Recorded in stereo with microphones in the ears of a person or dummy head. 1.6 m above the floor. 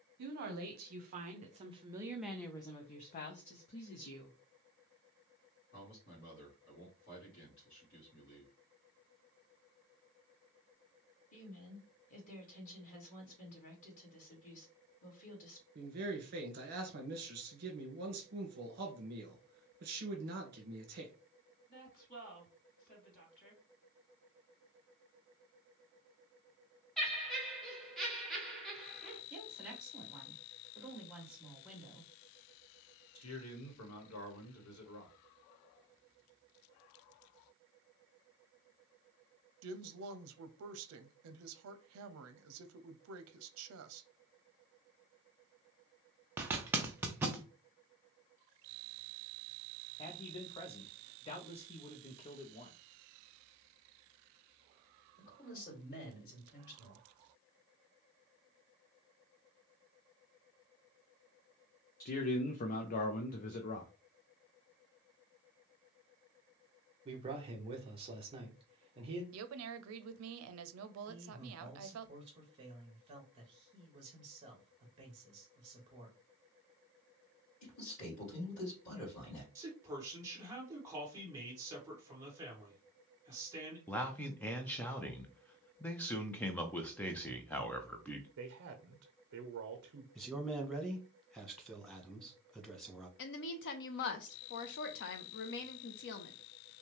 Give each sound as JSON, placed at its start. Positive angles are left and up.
{"t": 0.2, "sound": "a woman speaking", "side_deg": -55, "distance_m": 1.2}
{"t": 5.7, "sound": "a man speaking", "side_deg": 60, "distance_m": 1.8}
{"t": 11.3, "sound": "a woman speaking", "side_deg": 45, "distance_m": 2.0}
{"t": 15.8, "sound": "a man speaking", "side_deg": -55, "distance_m": 1.8}
{"t": 21.7, "sound": "a woman speaking", "side_deg": 50, "distance_m": 3.0}
{"t": 27.0, "sound": "laughter", "side_deg": 0, "distance_m": 1.4}
{"t": 29.3, "sound": "a woman speaking", "side_deg": -5, "distance_m": 1.8}
{"t": 33.1, "sound": "a man speaking", "side_deg": 75, "distance_m": 1.2}
{"t": 39.6, "sound": "a woman speaking", "side_deg": -80, "distance_m": 0.7}
{"t": 46.4, "sound": "a zipper", "side_deg": -10, "distance_m": 0.7}
{"t": 50.0, "sound": "a man speaking", "side_deg": 25, "distance_m": 0.7}
{"t": 55.2, "sound": "a man speaking", "side_deg": 50, "distance_m": 2.5}
{"t": 62.0, "sound": "a man speaking", "side_deg": 45, "distance_m": 0.5}
{"t": 67.0, "sound": "a man speaking", "side_deg": -30, "distance_m": 1.1}
{"t": 69.3, "sound": "a woman speaking", "side_deg": -80, "distance_m": 0.6}
{"t": 71.1, "sound": "a man speaking", "side_deg": -30, "distance_m": 1.7}
{"t": 77.6, "sound": "a man speaking", "side_deg": 45, "distance_m": 2.0}
{"t": 79.5, "sound": "a man speaking", "side_deg": -20, "distance_m": 2.0}
{"t": 83.9, "sound": "a man speaking", "side_deg": 5, "distance_m": 0.6}
{"t": 88.4, "sound": "a man speaking", "side_deg": -60, "distance_m": 0.7}
{"t": 90.2, "sound": "a man speaking", "side_deg": 5, "distance_m": 1.1}
{"t": 93.2, "sound": "a woman speaking", "side_deg": 60, "distance_m": 0.7}